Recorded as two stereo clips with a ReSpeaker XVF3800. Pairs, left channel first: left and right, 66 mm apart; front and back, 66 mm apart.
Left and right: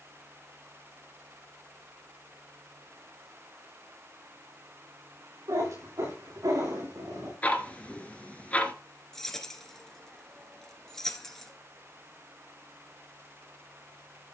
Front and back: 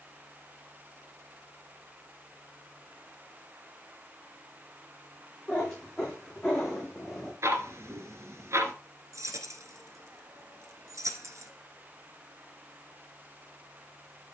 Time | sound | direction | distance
5.5 | a cat meowing | 85° right | 6.5 m
7.4 | ticking | 150° left | 1.3 m
9.1 | keys jangling | 175° left | 1.6 m